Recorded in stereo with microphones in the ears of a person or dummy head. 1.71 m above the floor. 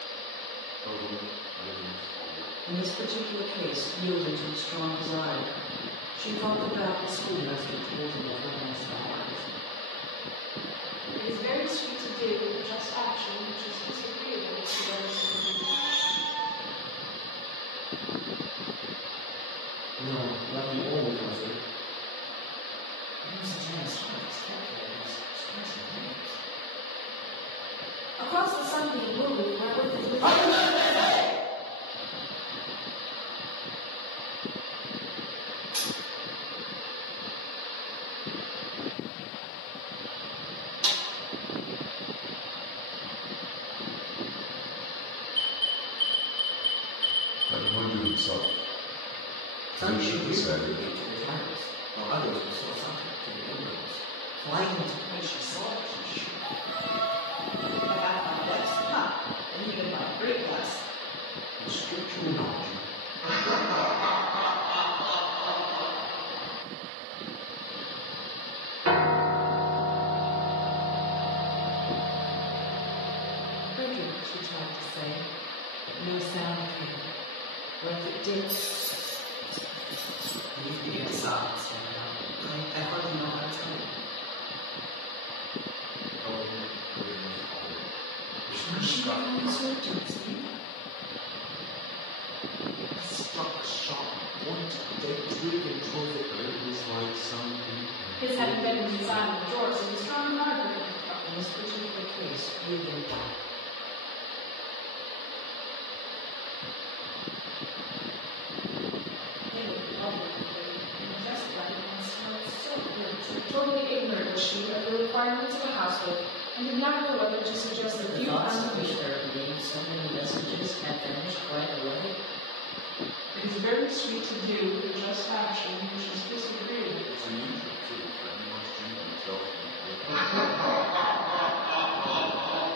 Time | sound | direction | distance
0.8 | a man speaking | 30° right (ahead or behind) | 0.8 m
2.7 | a woman speaking | 20° right (ahead or behind) | 1.8 m
7.0 | a woman speaking | 65° left (ahead or behind) | 0.8 m
11.2 | a woman speaking | 50° left (ahead or behind) | 1.3 m
14.7 | a squeak | 10° right (ahead or behind) | 1.8 m
20.0 | a man speaking | 25° right (ahead or behind) | 1.9 m
23.2 | a man speaking | 35° right (ahead or behind) | 1.3 m
28.2 | a woman speaking | 15° left (ahead or behind) | 1.1 m
30.2 | a shout | 20° left (ahead or behind) | 1.7 m
35.7 | a dropped coin | 50° right (ahead or behind) | 1.6 m
40.8 | a snare drum | 70° right (ahead or behind) | 1.0 m
45.3 | an alarm | 30° right (ahead or behind) | 1.2 m
47.5 | a man speaking | 10° left (ahead or behind) | 1.2 m
49.8 | a man speaking | 55° right (ahead or behind) | 0.8 m
55.1 | a woman speaking | centre (ahead or behind) | 1.8 m
56.4 | a violin | 75° right (ahead or behind) | 1.4 m
57.9 | a woman speaking | 35° left (ahead or behind) | 0.7 m
61.6 | a man speaking | 35° left (ahead or behind) | 0.9 m
63.2 | laughter | 55° right (ahead or behind) | 2.0 m
68.8 | a piano | 80° right | 1.1 m
73.8 | a woman speaking | 55° left (ahead or behind) | 0.7 m
78.5 | keys jangling | 30° left (ahead or behind) | 1.6 m
80.5 | a man speaking | 85° right | 1.1 m
86.2 | a man speaking | centre (ahead or behind) | 1.9 m
88.5 | a woman speaking | 25° right (ahead or behind) | 1.3 m
93.0 | a man speaking | 25° right (ahead or behind) | 0.6 m
96.3 | a man speaking | 5° right (ahead or behind) | 1.1 m
98.2 | a woman speaking | 10° right (ahead or behind) | 1.5 m
101.2 | a woman speaking | 45° right (ahead or behind) | 1.9 m
103.1 | tapping | 60° right (ahead or behind) | 0.8 m
109.5 | a woman speaking | 40° right (ahead or behind) | 0.6 m
113.5 | a woman speaking | 30° right (ahead or behind) | 1.1 m
118.0 | a man speaking | 10° right (ahead or behind) | 1.8 m
123.3 | a woman speaking | 55° right (ahead or behind) | 0.8 m
127.1 | a man speaking | 15° right (ahead or behind) | 0.6 m
130.1 | laughter | 25° right (ahead or behind) | 1.5 m